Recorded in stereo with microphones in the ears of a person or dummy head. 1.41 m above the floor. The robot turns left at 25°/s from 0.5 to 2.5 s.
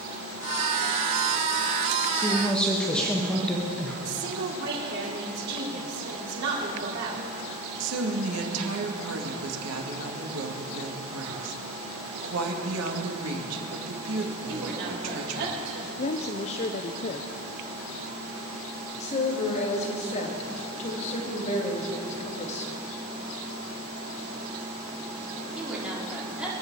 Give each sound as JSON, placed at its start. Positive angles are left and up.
{"t": 2.1, "sound": "a woman speaking", "side_deg": 15, "distance_m": 1.5}
{"t": 4.0, "sound": "a woman speaking", "side_deg": -65, "distance_m": 3.5}
{"t": 7.8, "sound": "a woman speaking", "side_deg": -85, "distance_m": 2.5}
{"t": 14.5, "sound": "a woman speaking", "side_deg": -60, "distance_m": 5.0}
{"t": 16.0, "sound": "a woman speaking", "side_deg": 40, "distance_m": 0.7}
{"t": 19.0, "sound": "a woman speaking", "side_deg": 40, "distance_m": 2.5}
{"t": 25.5, "sound": "a woman speaking", "side_deg": -5, "distance_m": 4.5}